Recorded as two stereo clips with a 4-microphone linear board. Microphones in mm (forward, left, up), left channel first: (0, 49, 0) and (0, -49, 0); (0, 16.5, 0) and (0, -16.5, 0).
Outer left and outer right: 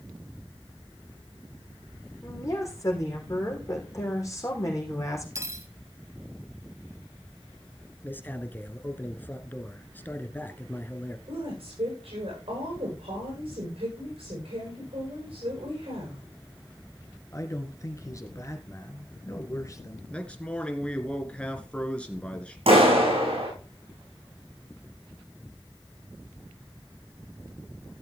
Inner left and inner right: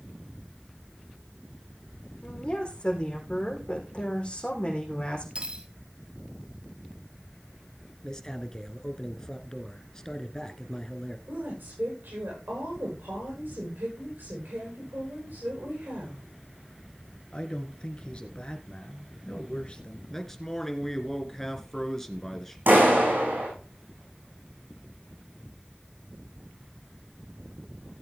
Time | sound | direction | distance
2.2 | a woman speaking | 35° left (ahead or behind) | 5.5 m
5.3 | cutlery clinking | 30° right (ahead or behind) | 1.0 m
8.0 | a man speaking | 20° left (ahead or behind) | 1.2 m
11.3 | a woman speaking | 80° right | 10 m
17.3 | a man speaking | 30° left (ahead or behind) | 2.0 m
20.1 | a man speaking | 10° left (ahead or behind) | 1.9 m
22.7 | a clap | 80° right | 6 m